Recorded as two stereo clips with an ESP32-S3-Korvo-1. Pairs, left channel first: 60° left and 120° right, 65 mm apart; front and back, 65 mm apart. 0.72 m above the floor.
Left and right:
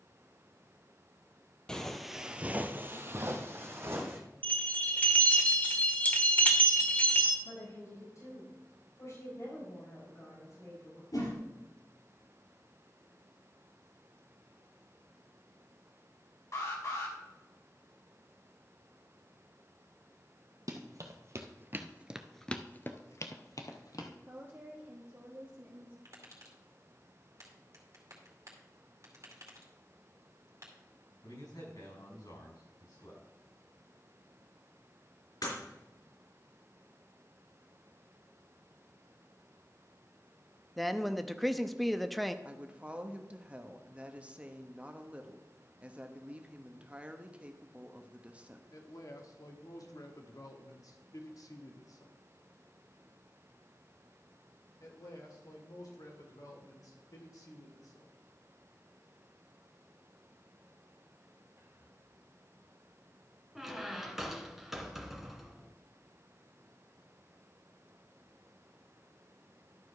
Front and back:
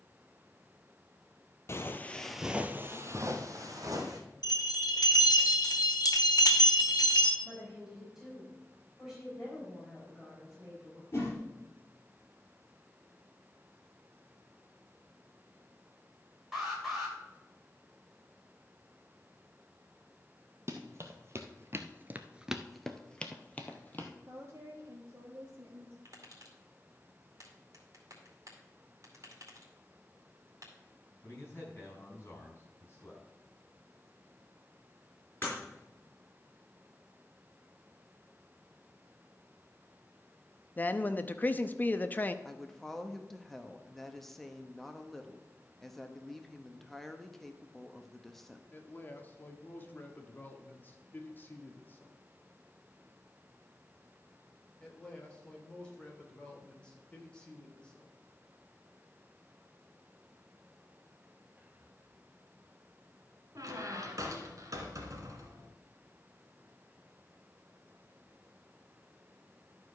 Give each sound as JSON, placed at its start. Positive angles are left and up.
{"t": 1.7, "sound": "footsteps", "azimuth_deg": -15, "distance_m": 0.9}
{"t": 4.4, "sound": "a bell", "azimuth_deg": -5, "distance_m": 1.1}
{"t": 7.4, "sound": "a woman speaking", "azimuth_deg": 95, "distance_m": 5.0}
{"t": 11.1, "sound": "a whoosh", "azimuth_deg": 50, "distance_m": 3.5}
{"t": 16.5, "sound": "an alarm", "azimuth_deg": 95, "distance_m": 3.0}
{"t": 20.7, "sound": "running footsteps", "azimuth_deg": -140, "distance_m": 1.6}
{"t": 24.3, "sound": "a woman speaking", "azimuth_deg": -165, "distance_m": 1.4}
{"t": 26.1, "sound": "tapping", "azimuth_deg": -160, "distance_m": 2.0}
{"t": 31.2, "sound": "a man speaking", "azimuth_deg": 50, "distance_m": 5.5}
{"t": 35.4, "sound": "breaking glass", "azimuth_deg": 55, "distance_m": 4.5}
{"t": 40.8, "sound": "a man speaking", "azimuth_deg": -30, "distance_m": 0.6}
{"t": 42.5, "sound": "a woman speaking", "azimuth_deg": -80, "distance_m": 0.9}
{"t": 48.7, "sound": "a man speaking", "azimuth_deg": 55, "distance_m": 1.2}
{"t": 54.8, "sound": "a man speaking", "azimuth_deg": 70, "distance_m": 2.5}
{"t": 61.6, "sound": "whispering", "azimuth_deg": -130, "distance_m": 1.2}
{"t": 63.5, "sound": "a squeak", "azimuth_deg": 155, "distance_m": 1.7}